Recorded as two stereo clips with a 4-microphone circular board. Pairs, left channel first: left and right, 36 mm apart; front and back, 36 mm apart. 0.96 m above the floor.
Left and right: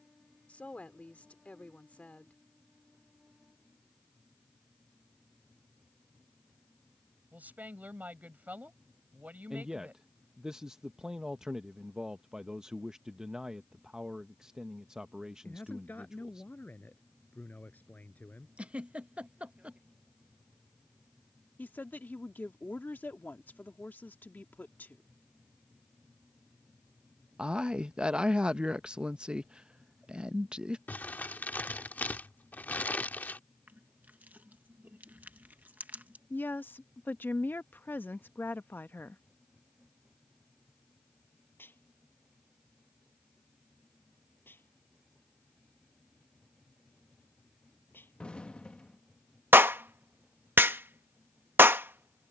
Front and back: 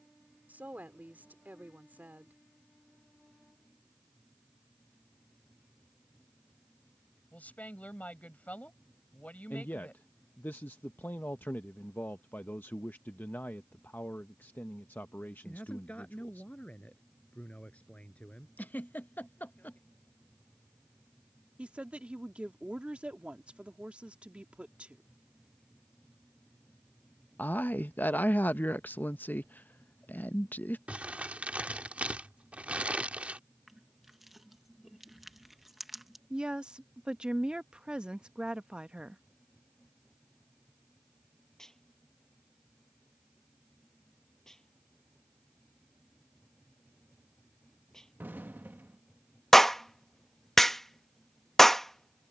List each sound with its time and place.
0.5 s a woman speaking: 140° left
7.3 s a woman speaking: 50° right
9.5 s a man speaking: 20° right
15.4 s a man speaking: 50° left
18.6 s a giggle: 35° right
21.6 s a woman speaking: 120° left
27.4 s a woman speaking: 30° right
30.9 s crumpling: 125° left
33.7 s crushing: 100° right
36.3 s a woman speaking: 115° left
41.6 s dishes clattering: 75° left
48.2 s an explosion: 150° left
49.5 s a clap: 85° right